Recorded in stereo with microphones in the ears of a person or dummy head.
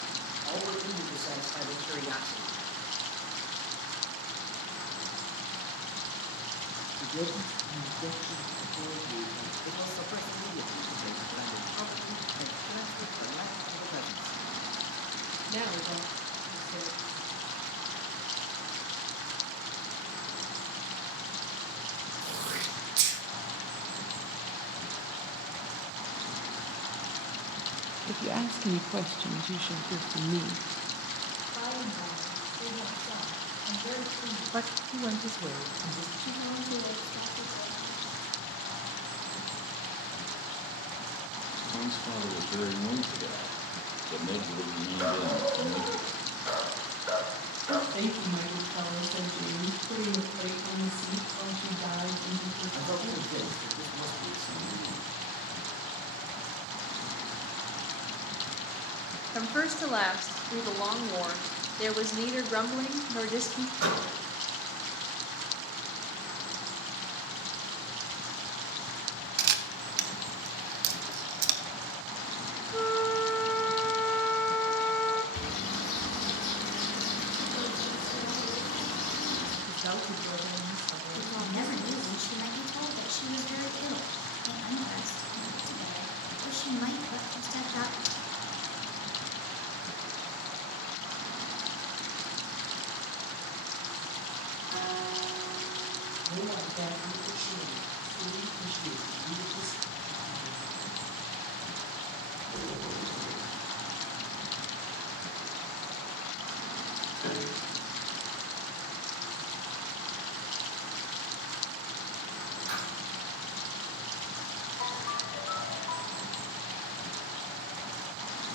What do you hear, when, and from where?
0.5 s a man speaking: 25° right (ahead or behind), 2 m; by 2.5 s 20° left (ahead or behind), 1.4 m
7.0 s a woman speaking: 15° left (ahead or behind), 1.3 m
9.7 s a man speaking: 85° left, 0.9 m
15.5 s a woman speaking: 50° right (ahead or behind), 1.0 m
22.2 s throat clearing: 65° right (ahead or behind), 1.5 m
28.1 s a woman speaking: 10° right (ahead or behind), 0.5 m
31.6 s a woman speaking: 25° left (ahead or behind), 5 m
34.5 s a woman speaking: 10° right (ahead or behind), 0.7 m
36.2 s a woman speaking: 75° left (ahead or behind), 1.3 m
41.7 s a man speaking: 25° left (ahead or behind), 1.3 m
45.0 s a dog barking: 5° right (ahead or behind), 3 m
47.7 s a woman speaking: 25° right (ahead or behind), 1.9 m
52.7 s a man speaking: 75° right (ahead or behind), 2 m
59.3 s a woman speaking: 10° left (ahead or behind), 0.8 m
63.8 s a door slam: 85° right, 6 m
69.4 s a camera shutter: 65° right (ahead or behind), 1.2 m
72.7 s a flute: 10° left (ahead or behind), 0.8 m
75.3 s a bird: 45° left (ahead or behind), 2.5 m
79.7 s a woman speaking: 70° right (ahead or behind), 1.3 m
81.1 s a woman speaking: 65° left (ahead or behind), 1.4 m
88.0 s breaking glass: 50° left (ahead or behind), 4.5 m
94.7 s a guitar: 70° right (ahead or behind), 5 m
96.3 s a woman speaking: 50° right (ahead or behind), 6 m
102.5 s a splash: 45° right (ahead or behind), 4 m
107.2 s a piano: 75° left (ahead or behind), 3 m
112.7 s a thud: 75° right (ahead or behind), 6 m
114.8 s a ringtone: 70° left (ahead or behind), 1.5 m